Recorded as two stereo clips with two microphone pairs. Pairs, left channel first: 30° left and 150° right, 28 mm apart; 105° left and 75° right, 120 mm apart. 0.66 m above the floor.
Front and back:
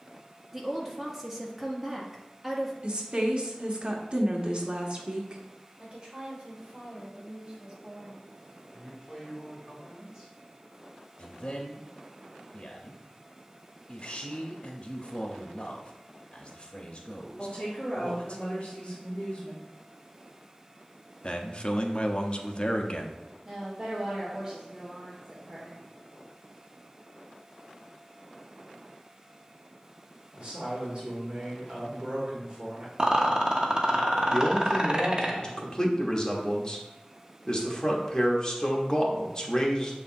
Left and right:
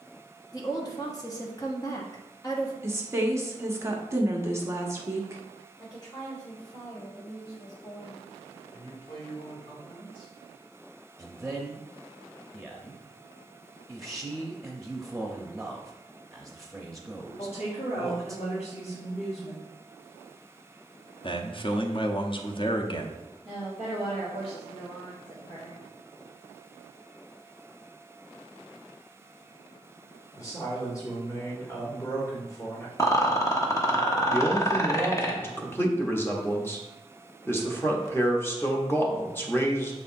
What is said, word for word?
The old foxes have come back, out of... His face has got thinner this last week. Like a triumphant fire, the news was born. Can you play your own compliments? And then, yeah, if she and you fall in love, as the phrase goes... I'll take her out and let her see some amusement. Then, filling my lungs with air again. No, better water our horses and go on, said Carter. The silence remained unbroken for him. The only thing wanting to complete the resemblance is the front pair of stone gauntlets raised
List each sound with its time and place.
0.5 s a woman speaking: 140° left, 1.3 m
2.8 s a woman speaking: 130° right, 1.2 m
5.8 s a woman speaking: 155° left, 3 m
8.7 s a man speaking: 145° left, 3 m
11.2 s a man speaking: 10° left, 0.8 m
17.4 s a woman speaking: 90° left, 2.5 m
21.2 s a man speaking: 70° left, 0.8 m
23.4 s a woman speaking: 135° left, 2.0 m
30.3 s a woman speaking: 165° left, 1.8 m
33.0 s a rattle: 160° left, 1.0 m
34.3 s a man speaking: 50° left, 1.1 m